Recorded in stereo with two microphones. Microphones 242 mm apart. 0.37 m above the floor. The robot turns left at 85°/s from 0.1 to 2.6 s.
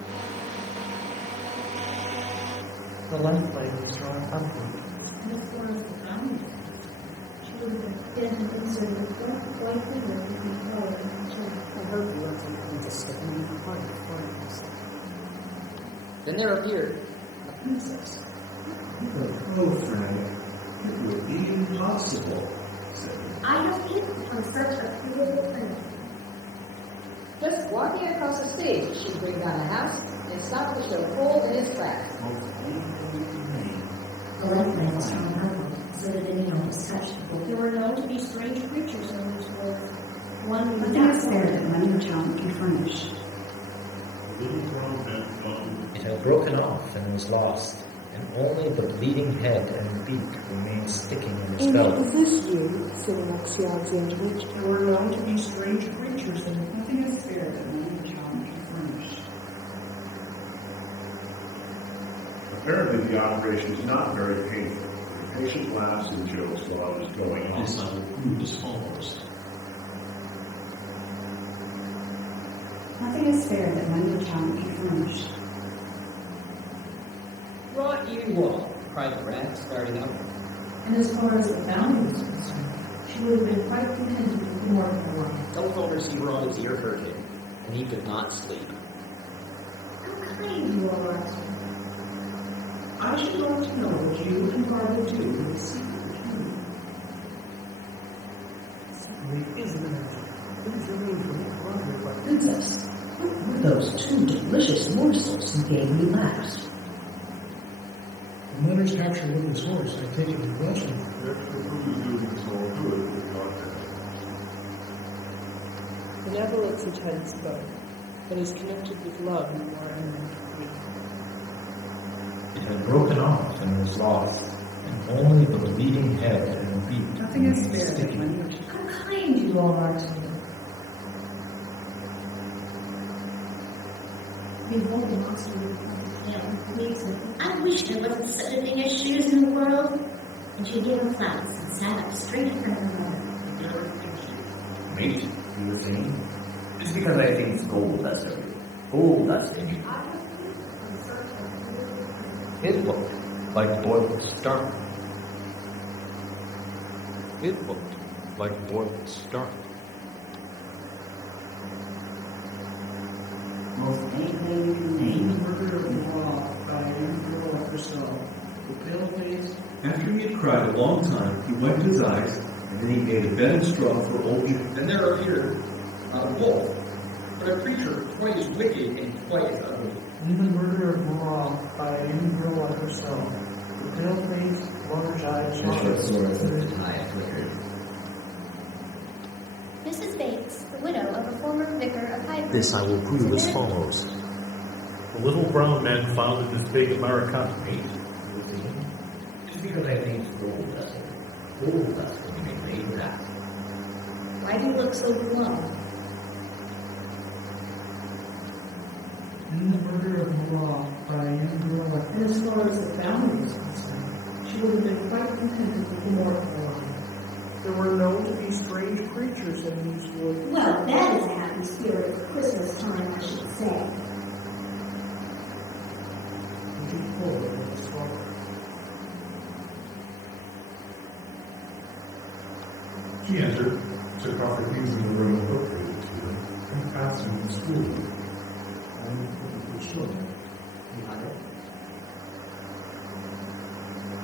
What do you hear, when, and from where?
3.1 s a woman speaking: 5° left (ahead or behind), 1.7 m
5.2 s a woman speaking: 60° right (ahead or behind), 5 m
8.2 s a woman speaking: 45° right (ahead or behind), 1.2 m
11.8 s a woman speaking: 15° left (ahead or behind), 1.0 m
16.3 s a man speaking: 20° right (ahead or behind), 1.0 m
17.6 s a woman speaking: 55° right (ahead or behind), 3.5 m
19.5 s a man speaking: 75° right (ahead or behind), 4 m
23.4 s a woman speaking: 65° left (ahead or behind), 2.5 m
27.4 s a woman speaking: 20° right (ahead or behind), 1.5 m
32.2 s a man speaking: 10° right (ahead or behind), 3 m
34.4 s a woman speaking: 60° right (ahead or behind), 4.5 m
37.5 s a woman speaking: 25° right (ahead or behind), 3 m
40.8 s a woman speaking: 55° left (ahead or behind), 1.8 m
44.3 s a man speaking: 50° right (ahead or behind), 4 m
45.9 s a man speaking: 45° left (ahead or behind), 1.2 m
51.6 s a woman speaking: 20° right (ahead or behind), 0.9 m
54.5 s a woman speaking: 30° right (ahead or behind), 2 m
56.7 s a woman speaking: 35° right (ahead or behind), 3.5 m
62.5 s a man speaking: 55° left (ahead or behind), 2.5 m
67.5 s a man speaking: 5° left (ahead or behind), 3 m
73.0 s a woman speaking: 30° right (ahead or behind), 2 m
77.7 s a man speaking: centre (ahead or behind), 1.6 m
80.8 s a woman speaking: 40° right (ahead or behind), 3 m
85.5 s a man speaking: 20° left (ahead or behind), 1.5 m
90.0 s a woman speaking: 60° right (ahead or behind), 4 m
93.0 s a woman speaking: 70° right (ahead or behind), 4 m
98.9 s a man speaking: 10° right (ahead or behind), 1.1 m
102.2 s a woman speaking: 20° right (ahead or behind), 1.7 m
108.5 s a man speaking: 45° left (ahead or behind), 2 m
111.2 s a man speaking: 5° left (ahead or behind), 1.6 m
116.2 s a woman speaking: 25° right (ahead or behind), 1.0 m
122.5 s a man speaking: 50° left (ahead or behind), 2 m
127.2 s a woman speaking: 50° right (ahead or behind), 1.6 m
128.7 s a woman speaking: 75° right (ahead or behind), 4.5 m
134.7 s a woman speaking: 65° left (ahead or behind), 3 m
137.4 s a woman speaking: 55° right (ahead or behind), 2.5 m
143.4 s a woman speaking: 60° right (ahead or behind), 4 m
144.9 s a man speaking: 10° right (ahead or behind), 2.5 m
149.8 s a woman speaking: 20° left (ahead or behind), 3.5 m
152.6 s a man speaking: 5° right (ahead or behind), 2.0 m
157.4 s a man speaking: 5° right (ahead or behind), 0.8 m
163.8 s a man speaking: 35° right (ahead or behind), 3.5 m
165.1 s a woman speaking: 70° right (ahead or behind), 4 m
169.8 s a man speaking: 60° right (ahead or behind), 4 m
174.7 s a man speaking: 60° right (ahead or behind), 2.5 m
180.2 s a woman speaking: 15° left (ahead or behind), 1.9 m
185.6 s a man speaking: 65° right (ahead or behind), 3.5 m
189.8 s a woman speaking: centre (ahead or behind), 2.0 m
192.5 s a man speaking: 15° left (ahead or behind), 0.8 m
195.1 s a man speaking: 10° right (ahead or behind), 1.3 m
197.6 s a man speaking: 55° right (ahead or behind), 4.5 m
204.4 s a woman speaking: 50° right (ahead or behind), 2.0 m
209.5 s a woman speaking: 70° left (ahead or behind), 2.5 m
212.1 s a woman speaking: 50° right (ahead or behind), 2.0 m
217.6 s a woman speaking: 10° left (ahead or behind), 1.3 m
220.4 s a woman speaking: 25° left (ahead or behind), 3.5 m
226.8 s a man speaking: 15° left (ahead or behind), 3 m
233.2 s a man speaking: 50° right (ahead or behind), 2 m
238.9 s a man speaking: 15° left (ahead or behind), 3 m